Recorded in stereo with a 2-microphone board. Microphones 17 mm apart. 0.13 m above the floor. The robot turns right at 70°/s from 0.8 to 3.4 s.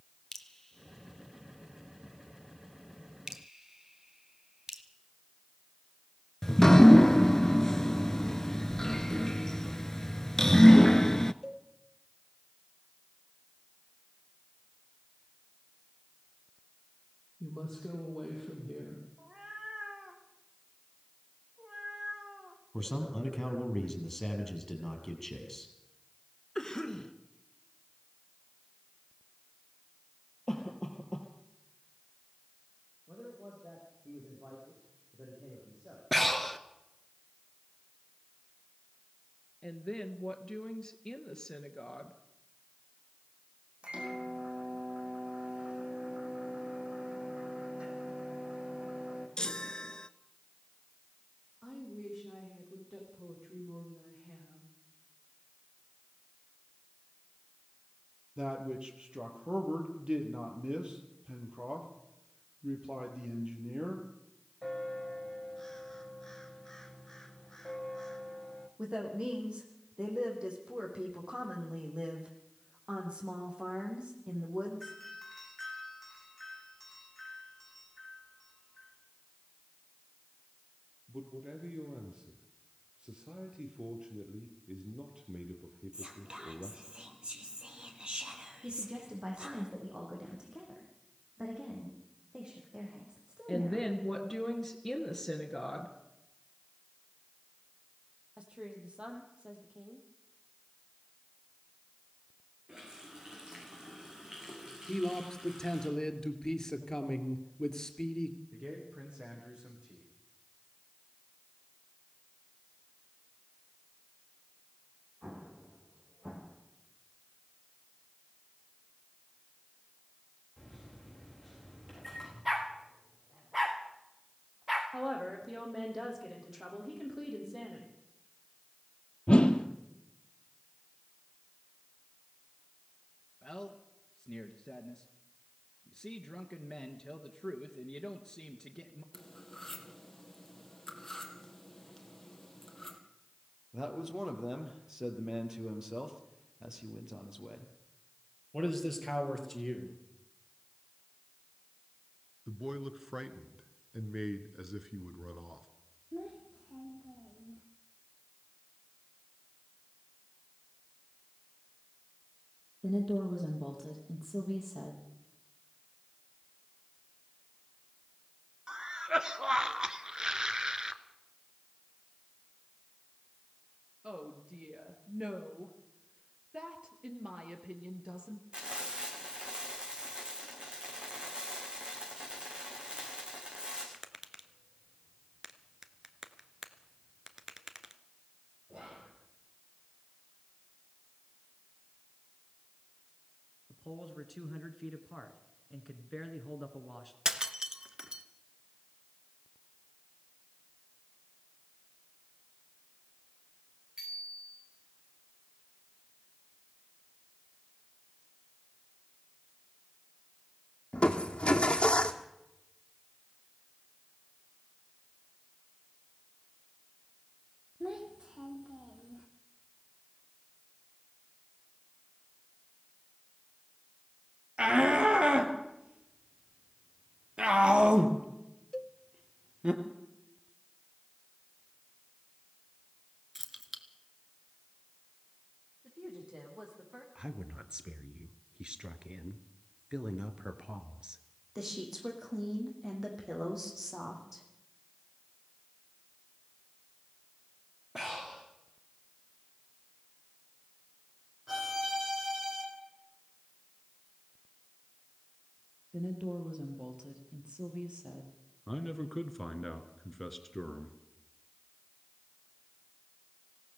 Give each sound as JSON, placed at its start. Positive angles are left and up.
{"t": 0.3, "sound": "dripping", "side_deg": 25, "distance_m": 1.6}
{"t": 6.4, "sound": "dripping", "side_deg": 30, "distance_m": 0.6}
{"t": 11.4, "sound": "a cowbell", "side_deg": -20, "distance_m": 2.0}
{"t": 17.4, "sound": "a woman speaking", "side_deg": 10, "distance_m": 4.0}
{"t": 19.2, "sound": "a cat meowing", "side_deg": -45, "distance_m": 4.0}
{"t": 22.7, "sound": "a man speaking", "side_deg": 15, "distance_m": 4.0}
{"t": 26.6, "sound": "a cough", "side_deg": 30, "distance_m": 2.0}
{"t": 30.5, "sound": "a cough", "side_deg": 20, "distance_m": 2.5}
{"t": 33.1, "sound": "a man speaking", "side_deg": -40, "distance_m": 6.5}
{"t": 36.1, "sound": "breathing", "side_deg": 5, "distance_m": 1.4}
{"t": 39.6, "sound": "a woman speaking", "side_deg": 35, "distance_m": 1.9}
{"t": 43.8, "sound": "a microwave", "side_deg": -75, "distance_m": 4.0}
{"t": 49.4, "sound": "a chime", "side_deg": 45, "distance_m": 0.7}
{"t": 51.6, "sound": "a woman speaking", "side_deg": -15, "distance_m": 6.5}
{"t": 58.4, "sound": "a man speaking", "side_deg": -50, "distance_m": 3.5}
{"t": 64.6, "sound": "a bell", "side_deg": 20, "distance_m": 2.0}
{"t": 68.8, "sound": "a woman speaking", "side_deg": -65, "distance_m": 5.5}
{"t": 74.8, "sound": "a doorbell", "side_deg": 5, "distance_m": 8.5}
{"t": 81.1, "sound": "a man speaking", "side_deg": -50, "distance_m": 2.5}
{"t": 85.9, "sound": "whispering", "side_deg": -60, "distance_m": 4.0}
{"t": 88.6, "sound": "a woman speaking", "side_deg": -50, "distance_m": 5.0}
{"t": 93.5, "sound": "a woman speaking", "side_deg": 0, "distance_m": 2.5}
{"t": 98.4, "sound": "a woman speaking", "side_deg": -75, "distance_m": 3.5}
{"t": 102.7, "sound": "a running tap", "side_deg": -35, "distance_m": 6.5}
{"t": 104.9, "sound": "a man speaking", "side_deg": 30, "distance_m": 2.5}
{"t": 108.5, "sound": "a man speaking", "side_deg": -55, "distance_m": 8.0}
{"t": 115.2, "sound": "an explosion", "side_deg": -65, "distance_m": 4.0}
{"t": 120.6, "sound": "a microwave", "side_deg": 5, "distance_m": 10.0}
{"t": 122.5, "sound": "a dog barking", "side_deg": -15, "distance_m": 4.5}
{"t": 124.9, "sound": "a woman speaking", "side_deg": -15, "distance_m": 6.0}
{"t": 129.3, "sound": "a whoosh", "side_deg": 65, "distance_m": 1.6}
{"t": 133.4, "sound": "a man speaking", "side_deg": 25, "distance_m": 1.7}
{"t": 139.1, "sound": "cutlery clinking", "side_deg": 15, "distance_m": 2.5}
{"t": 143.7, "sound": "a man speaking", "side_deg": -30, "distance_m": 2.5}
{"t": 148.5, "sound": "a man speaking", "side_deg": 10, "distance_m": 3.0}
{"t": 152.5, "sound": "a man speaking", "side_deg": -20, "distance_m": 1.6}
{"t": 156.1, "sound": "a child speaking", "side_deg": -55, "distance_m": 3.0}
{"t": 162.8, "sound": "a woman speaking", "side_deg": -5, "distance_m": 3.5}
{"t": 168.7, "sound": "a cough", "side_deg": -35, "distance_m": 1.4}
{"t": 174.0, "sound": "a woman speaking", "side_deg": -55, "distance_m": 3.0}
{"t": 178.5, "sound": "frying", "side_deg": -70, "distance_m": 10.0}
{"t": 183.9, "sound": "tapping", "side_deg": -20, "distance_m": 1.2}
{"t": 188.7, "sound": "whispering", "side_deg": -70, "distance_m": 6.5}
{"t": 193.7, "sound": "a man speaking", "side_deg": 5, "distance_m": 1.9}
{"t": 197.2, "sound": "breaking glass", "side_deg": -35, "distance_m": 1.1}
{"t": 204.0, "sound": "a bicycle bell", "side_deg": -35, "distance_m": 9.5}
{"t": 210.9, "sound": "crushing", "side_deg": 75, "distance_m": 1.6}
{"t": 217.8, "sound": "a child speaking", "side_deg": -40, "distance_m": 3.5}
{"t": 224.6, "sound": "a shout", "side_deg": -65, "distance_m": 3.0}
{"t": 228.7, "sound": "a cowbell", "side_deg": 25, "distance_m": 0.6}
{"t": 233.3, "sound": "keys jangling", "side_deg": -10, "distance_m": 1.4}
{"t": 235.8, "sound": "a woman speaking", "side_deg": -50, "distance_m": 7.0}
{"t": 237.2, "sound": "a woman speaking", "side_deg": -45, "distance_m": 1.6}
{"t": 241.6, "sound": "a woman speaking", "side_deg": -20, "distance_m": 5.0}
{"t": 247.9, "sound": "breathing", "side_deg": -25, "distance_m": 5.0}
{"t": 251.5, "sound": "a violin", "side_deg": -20, "distance_m": 6.5}
{"t": 255.9, "sound": "a woman speaking", "side_deg": -60, "distance_m": 3.0}
{"t": 258.7, "sound": "a man speaking", "side_deg": 10, "distance_m": 1.6}